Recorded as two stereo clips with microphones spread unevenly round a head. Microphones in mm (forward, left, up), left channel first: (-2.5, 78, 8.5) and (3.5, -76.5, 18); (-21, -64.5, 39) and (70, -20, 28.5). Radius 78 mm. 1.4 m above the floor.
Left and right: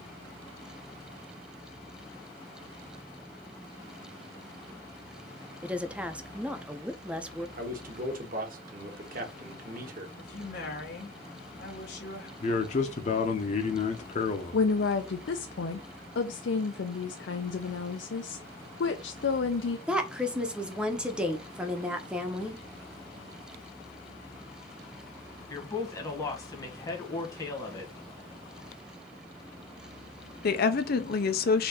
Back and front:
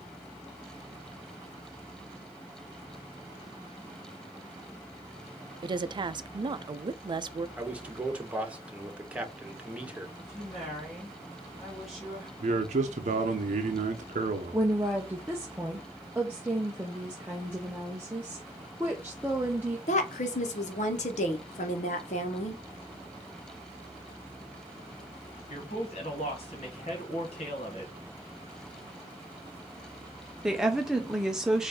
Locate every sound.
5.6 s a woman speaking: 5° right, 0.5 m
7.6 s a man speaking: 55° right, 1.4 m
10.2 s a woman speaking: 110° left, 1.4 m
12.4 s a man speaking: 45° left, 0.6 m
14.5 s a woman speaking: 105° left, 0.6 m
19.9 s a woman speaking: 170° right, 1.0 m
25.5 s a woman speaking: 160° left, 1.6 m
30.4 s a woman speaking: 110° left, 0.7 m